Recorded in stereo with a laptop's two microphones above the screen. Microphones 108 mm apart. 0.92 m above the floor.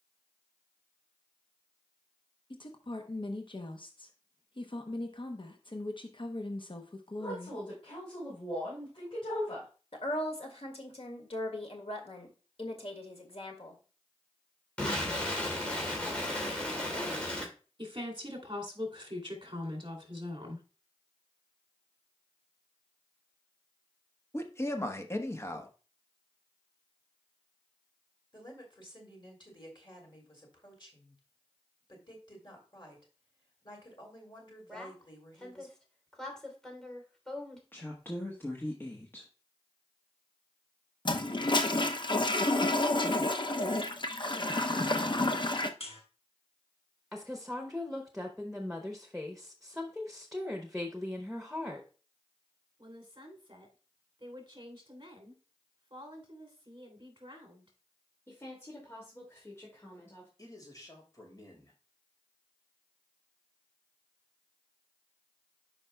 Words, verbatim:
He took part in many jousts. He fought many combats in which he covered himself with glory. Let's hold a council of war and think it over. The Earls of Huntingdon, Derby, and Rutland imitated his example. He fancied a possible future comment of his own. What am I, anyhow? The limit for sending into the academy was approaching, but Dick did not write, and I could only wonder vaguely where he was... Tempest, claps of thunder, foamed... Chapter thirty-eight. As Cassandra looked up in the mother's face, something stirred vaguely in her heart. When the sun set, they would change to men, fall into the sea, and be drowned. He fancied a possible future comment of, "It is a shop for men."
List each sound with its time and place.
2.5 s a woman speaking: 45° left (ahead or behind), 0.8 m
7.2 s a woman speaking: 55° left (ahead or behind), 5 m
9.9 s a woman speaking: 60° left (ahead or behind), 1.7 m
14.8 s an explosion: 10° left (ahead or behind), 3 m
17.8 s a woman speaking: 50° right (ahead or behind), 2.5 m
24.3 s a man speaking: 25° left (ahead or behind), 1.1 m
28.3 s a woman speaking: 45° left (ahead or behind), 2.0 m
34.7 s a woman speaking: 5° left (ahead or behind), 3 m
37.7 s a woman speaking: 20° left (ahead or behind), 1.1 m
41.0 s a toilet flushing: 45° left (ahead or behind), 0.5 m
45.8 s a buzzer: 65° left (ahead or behind), 2.0 m
47.1 s a woman speaking: centre (ahead or behind), 0.7 m
52.8 s a woman speaking: 45° right (ahead or behind), 3 m
58.3 s a woman speaking: 25° left (ahead or behind), 2 m
60.4 s a man speaking: 35° left (ahead or behind), 4 m